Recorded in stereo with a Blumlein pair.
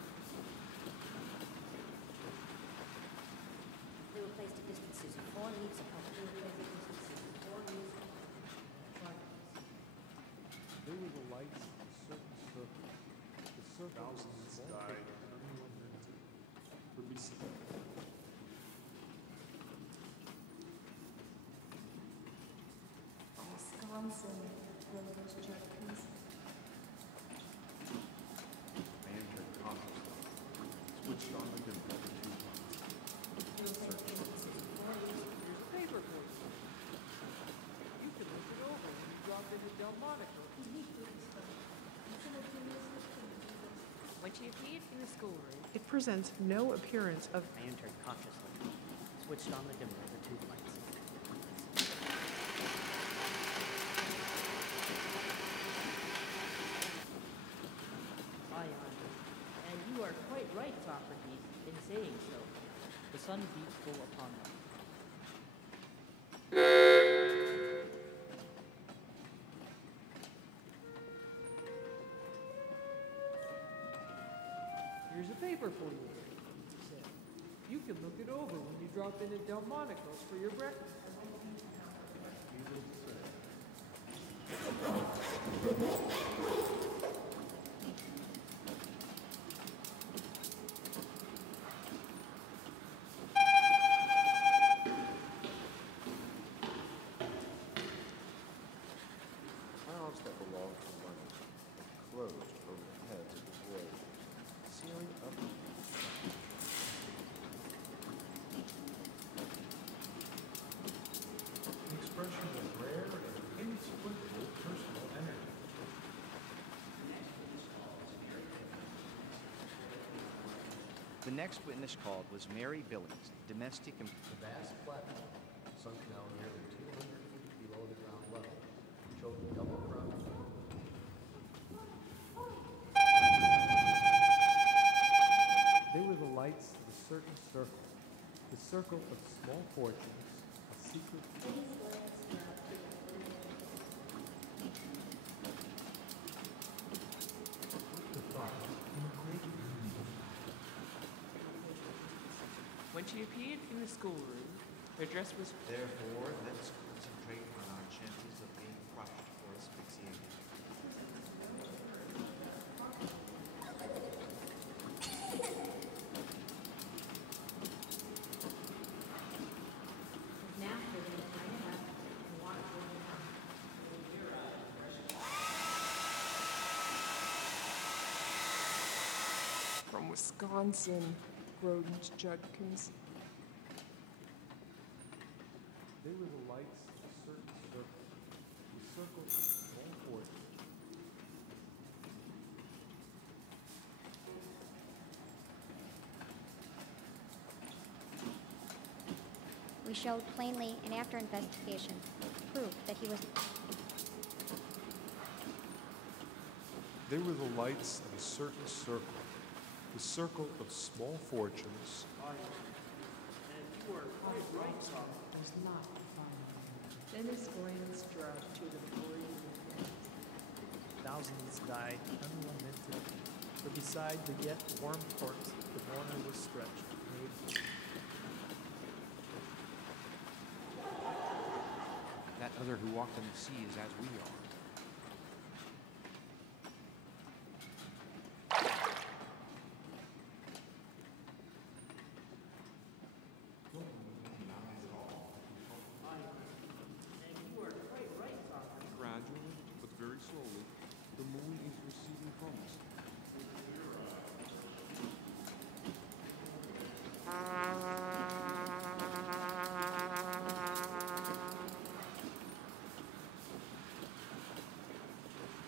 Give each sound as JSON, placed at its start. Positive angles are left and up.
{"t": 4.1, "sound": "a woman speaking", "azimuth_deg": 20, "distance_m": 3.0}
{"t": 6.1, "sound": "a woman speaking", "azimuth_deg": 20, "distance_m": 5.0}
{"t": 10.8, "sound": "a man speaking", "azimuth_deg": 5, "distance_m": 0.8}
{"t": 13.9, "sound": "a man speaking", "azimuth_deg": -40, "distance_m": 2.5}
{"t": 17.4, "sound": "crumpling", "azimuth_deg": 25, "distance_m": 1.9}
{"t": 23.4, "sound": "a woman speaking", "azimuth_deg": -5, "distance_m": 7.5}
{"t": 29.0, "sound": "a man speaking", "azimuth_deg": 30, "distance_m": 2.5}
{"t": 33.5, "sound": "a woman speaking", "azimuth_deg": 60, "distance_m": 2.5}
{"t": 35.4, "sound": "a woman speaking", "azimuth_deg": 55, "distance_m": 0.9}
{"t": 40.6, "sound": "a woman speaking", "azimuth_deg": 25, "distance_m": 3.0}
{"t": 44.2, "sound": "a woman speaking", "azimuth_deg": 35, "distance_m": 1.1}
{"t": 45.7, "sound": "a woman speaking", "azimuth_deg": -45, "distance_m": 0.6}
{"t": 47.5, "sound": "a man speaking", "azimuth_deg": 25, "distance_m": 1.5}
{"t": 51.8, "sound": "a blender", "azimuth_deg": 0, "distance_m": 0.5}
{"t": 58.5, "sound": "a man speaking", "azimuth_deg": 20, "distance_m": 1.6}
{"t": 63.1, "sound": "a man speaking", "azimuth_deg": 20, "distance_m": 0.8}
{"t": 66.5, "sound": "an alarm", "azimuth_deg": -5, "distance_m": 1.0}
{"t": 70.8, "sound": "a flute", "azimuth_deg": 65, "distance_m": 3.0}
{"t": 75.1, "sound": "a woman speaking", "azimuth_deg": -30, "distance_m": 1.2}
{"t": 81.0, "sound": "a woman speaking", "azimuth_deg": -55, "distance_m": 5.5}
{"t": 82.5, "sound": "a man speaking", "azimuth_deg": 45, "distance_m": 2.5}
{"t": 84.1, "sound": "a zipper", "azimuth_deg": -5, "distance_m": 6.5}
{"t": 87.0, "sound": "a whoosh", "azimuth_deg": -40, "distance_m": 3.0}
{"t": 93.3, "sound": "a violin", "azimuth_deg": 15, "distance_m": 1.0}
{"t": 94.8, "sound": "footsteps", "azimuth_deg": -45, "distance_m": 5.5}
{"t": 99.6, "sound": "a man speaking", "azimuth_deg": 0, "distance_m": 1.9}
{"t": 105.8, "sound": "tearing paper", "azimuth_deg": 65, "distance_m": 4.5}
{"t": 111.8, "sound": "a man speaking", "azimuth_deg": -20, "distance_m": 4.5}
{"t": 117.0, "sound": "a man speaking", "azimuth_deg": 65, "distance_m": 3.0}
{"t": 121.2, "sound": "a man speaking", "azimuth_deg": -20, "distance_m": 0.5}
{"t": 124.3, "sound": "a man speaking", "azimuth_deg": 0, "distance_m": 6.5}
{"t": 129.1, "sound": "a bird", "azimuth_deg": 10, "distance_m": 3.5}
{"t": 132.9, "sound": "a violin", "azimuth_deg": -10, "distance_m": 0.8}
{"t": 135.9, "sound": "a man speaking", "azimuth_deg": 50, "distance_m": 0.6}
{"t": 141.4, "sound": "a woman speaking", "azimuth_deg": 30, "distance_m": 3.5}
{"t": 147.9, "sound": "a man speaking", "azimuth_deg": 10, "distance_m": 6.5}
{"t": 151.3, "sound": "a woman speaking", "azimuth_deg": -65, "distance_m": 1.7}
{"t": 152.9, "sound": "a woman speaking", "azimuth_deg": 35, "distance_m": 1.2}
{"t": 155.7, "sound": "a man speaking", "azimuth_deg": 5, "distance_m": 3.5}
{"t": 160.6, "sound": "a woman speaking", "azimuth_deg": -65, "distance_m": 3.5}
{"t": 163.6, "sound": "a cough", "azimuth_deg": -5, "distance_m": 9.0}
{"t": 170.4, "sound": "a woman speaking", "azimuth_deg": 30, "distance_m": 3.5}
{"t": 173.8, "sound": "a man speaking", "azimuth_deg": 70, "distance_m": 5.0}
{"t": 175.1, "sound": "a hair dryer", "azimuth_deg": 5, "distance_m": 0.7}
{"t": 179.9, "sound": "a woman speaking", "azimuth_deg": 50, "distance_m": 0.5}
{"t": 186.0, "sound": "a man speaking", "azimuth_deg": -50, "distance_m": 0.9}
{"t": 189.3, "sound": "a doorbell", "azimuth_deg": 30, "distance_m": 1.2}
{"t": 194.3, "sound": "a piano", "azimuth_deg": -65, "distance_m": 1.8}
{"t": 199.8, "sound": "a woman speaking", "azimuth_deg": -15, "distance_m": 0.6}
{"t": 203.4, "sound": "a snare drum", "azimuth_deg": -50, "distance_m": 1.0}
{"t": 207.1, "sound": "a man speaking", "azimuth_deg": 10, "distance_m": 1.1}
{"t": 212.2, "sound": "a man speaking", "azimuth_deg": 10, "distance_m": 4.0}
{"t": 214.2, "sound": "a woman speaking", "azimuth_deg": 70, "distance_m": 1.5}
{"t": 217.1, "sound": "a woman speaking", "azimuth_deg": -30, "distance_m": 2.5}
{"t": 221.0, "sound": "a man speaking", "azimuth_deg": -20, "distance_m": 1.2}
{"t": 227.5, "sound": "dripping", "azimuth_deg": -10, "distance_m": 4.0}
{"t": 230.5, "sound": "laughter", "azimuth_deg": -10, "distance_m": 3.5}
{"t": 232.4, "sound": "a man speaking", "azimuth_deg": 25, "distance_m": 0.8}
{"t": 238.5, "sound": "a splash", "azimuth_deg": -30, "distance_m": 1.1}
{"t": 243.7, "sound": "a man speaking", "azimuth_deg": 35, "distance_m": 4.0}
{"t": 246.0, "sound": "a man speaking", "azimuth_deg": 50, "distance_m": 3.5}
{"t": 248.9, "sound": "a man speaking", "azimuth_deg": 40, "distance_m": 1.0}
{"t": 253.3, "sound": "a man speaking", "azimuth_deg": -70, "distance_m": 2.5}
{"t": 257.3, "sound": "a trumpet", "azimuth_deg": -20, "distance_m": 0.5}